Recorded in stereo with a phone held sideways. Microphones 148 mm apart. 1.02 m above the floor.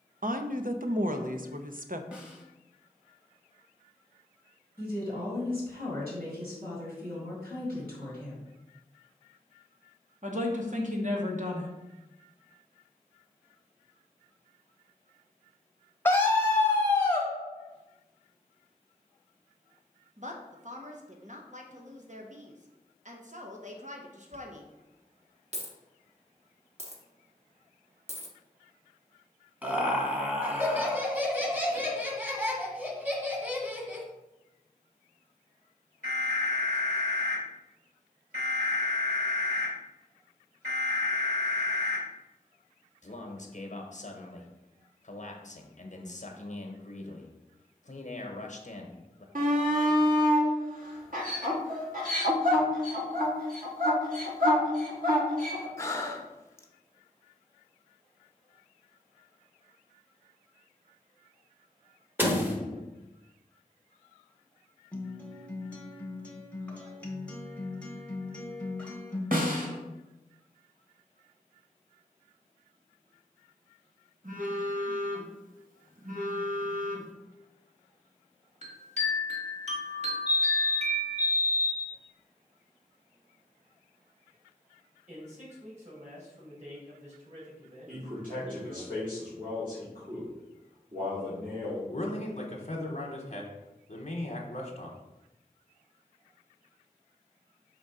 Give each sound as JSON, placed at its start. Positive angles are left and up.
{"t": 0.2, "sound": "a woman speaking", "side_deg": -65, "distance_m": 0.6}
{"t": 2.1, "sound": "a snare drum", "side_deg": -5, "distance_m": 1.1}
{"t": 4.8, "sound": "a woman speaking", "side_deg": -80, "distance_m": 3.0}
{"t": 10.2, "sound": "a woman speaking", "side_deg": -55, "distance_m": 1.2}
{"t": 16.1, "sound": "a scream", "side_deg": 15, "distance_m": 0.9}
{"t": 20.2, "sound": "a woman speaking", "side_deg": -55, "distance_m": 0.8}
{"t": 24.3, "sound": "a dropped coin", "side_deg": -45, "distance_m": 1.0}
{"t": 29.6, "sound": "laughter", "side_deg": -10, "distance_m": 1.5}
{"t": 36.0, "sound": "an alarm", "side_deg": -60, "distance_m": 3.5}
{"t": 43.0, "sound": "a man speaking", "side_deg": 50, "distance_m": 1.0}
{"t": 49.4, "sound": "a shout", "side_deg": -60, "distance_m": 2.0}
{"t": 55.8, "sound": "breathing", "side_deg": 15, "distance_m": 0.7}
{"t": 62.2, "sound": "a door slam", "side_deg": -10, "distance_m": 1.1}
{"t": 64.9, "sound": "a guitar", "side_deg": 10, "distance_m": 1.0}
{"t": 69.3, "sound": "a snare drum", "side_deg": -65, "distance_m": 1.7}
{"t": 74.2, "sound": "a phone buzzing", "side_deg": -60, "distance_m": 1.4}
{"t": 78.6, "sound": "a chime", "side_deg": -45, "distance_m": 1.6}
{"t": 80.3, "sound": "a fire alarm", "side_deg": -45, "distance_m": 2.0}
{"t": 85.1, "sound": "a man speaking", "side_deg": -50, "distance_m": 3.0}
{"t": 87.9, "sound": "a man speaking", "side_deg": -60, "distance_m": 2.0}
{"t": 91.9, "sound": "a man speaking", "side_deg": 45, "distance_m": 1.1}